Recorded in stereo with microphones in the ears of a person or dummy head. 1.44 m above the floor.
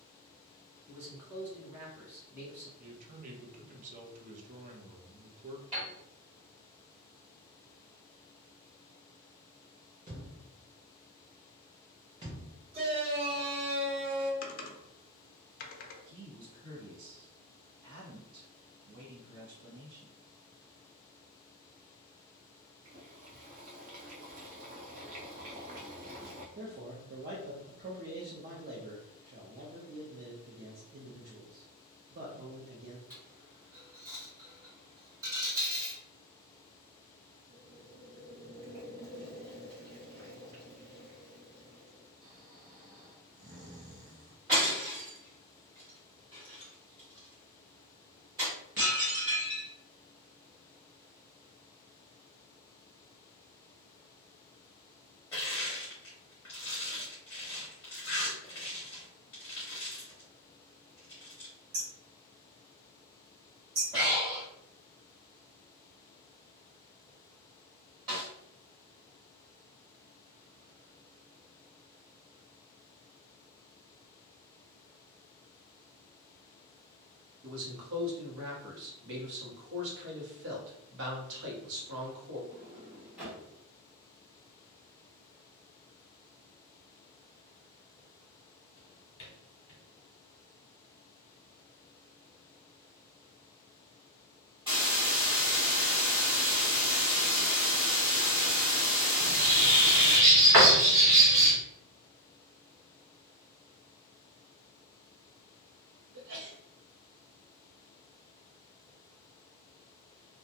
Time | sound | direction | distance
0.9 | a man speaking | 10° right (ahead or behind) | 1.2 m
2.8 | a man speaking | 40° right (ahead or behind) | 0.7 m
5.7 | a piano | 20° right (ahead or behind) | 1.4 m
10.1 | a thud | 25° right (ahead or behind) | 0.9 m
12.7 | a shout | 35° right (ahead or behind) | 1.3 m
14.4 | typing on a keyboard | 45° left (ahead or behind) | 0.5 m
16.1 | a man speaking | 80° right | 1.7 m
22.9 | boiling | 45° right (ahead or behind) | 0.6 m
26.6 | a man speaking | 40° right (ahead or behind) | 0.6 m
33.1 | a dropped coin | 25° right (ahead or behind) | 1.7 m
37.5 | boiling | 45° right (ahead or behind) | 1.7 m
42.2 | snoring | 45° right (ahead or behind) | 0.8 m
44.5 | breaking glass | 25° right (ahead or behind) | 1.5 m
48.8 | dishes clattering | 15° right (ahead or behind) | 1.5 m
55.3 | crushing | 10° left (ahead or behind) | 0.9 m
61.7 | hammering | 65° right (ahead or behind) | 1.2 m
63.9 | breathing | 5° right (ahead or behind) | 1.3 m
68.1 | a snare drum | 15° right (ahead or behind) | 1.3 m
77.4 | a man speaking | 70° right (ahead or behind) | 1.0 m
82.5 | a sliding door | 5° right (ahead or behind) | 0.8 m
88.8 | a drawer | 35° left (ahead or behind) | 1.2 m
94.7 | a hiss | 15° right (ahead or behind) | 1.0 m
99.2 | a bird | 45° right (ahead or behind) | 1.2 m
100.5 | a door slam | 70° right (ahead or behind) | 1.2 m
106.1 | a sneeze | 80° right | 1.5 m